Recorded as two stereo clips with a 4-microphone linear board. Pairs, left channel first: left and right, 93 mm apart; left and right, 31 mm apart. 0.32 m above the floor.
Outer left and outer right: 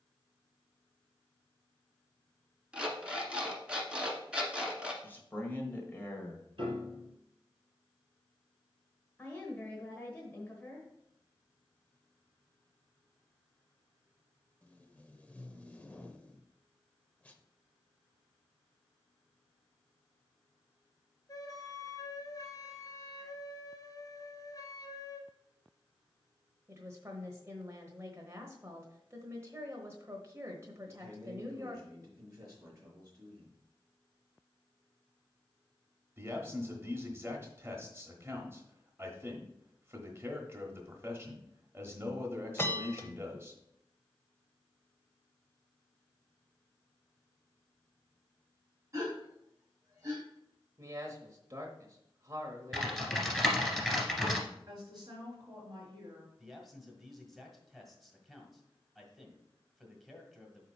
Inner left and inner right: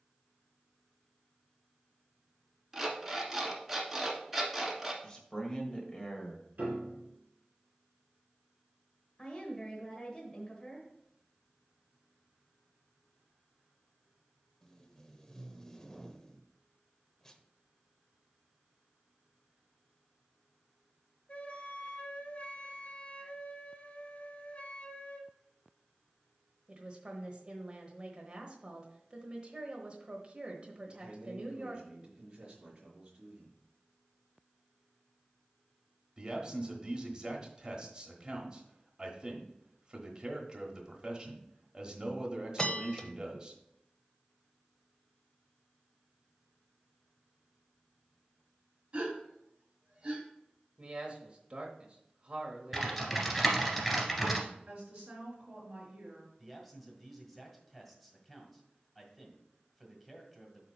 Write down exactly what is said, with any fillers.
Just bring in the air. I am very glad I did think of her. It was from this inland lake of asphalt that the material was procured to protect the New York... I may encourage me to confess my troubles to you. The absence of these exact tests accounts, I think, for the character of the profession, as no other explanation does. Miasmas, darkness, horror, labor. As the sound caught my ear, the absence of these exact tests accounts, I think, for the character of the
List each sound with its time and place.
2.7 s an alarm clock: 10° right (ahead or behind), 1.4 m
5.0 s a man speaking: 20° left (ahead or behind), 1.6 m
6.6 s a piano: 65° right (ahead or behind), 3 m
9.2 s a woman speaking: 20° left (ahead or behind), 1.4 m
14.6 s tape being pulled: 15° left (ahead or behind), 0.6 m
21.3 s a flute: 45° left (ahead or behind), 0.9 m
26.7 s a woman speaking: 30° right (ahead or behind), 1.0 m
30.9 s a man speaking: 40° right (ahead or behind), 3.5 m
36.2 s a man speaking: 25° right (ahead or behind), 1.1 m
42.6 s a bell: 25° left (ahead or behind), 0.7 m
48.9 s a gasp: 35° right (ahead or behind), 2.5 m
50.8 s a man speaking: 30° right (ahead or behind), 1.1 m
52.7 s typing on a keyboard: 5° left (ahead or behind), 1.7 m
54.7 s a woman speaking: 45° right (ahead or behind), 4 m
56.4 s a man speaking: centre (ahead or behind), 1.7 m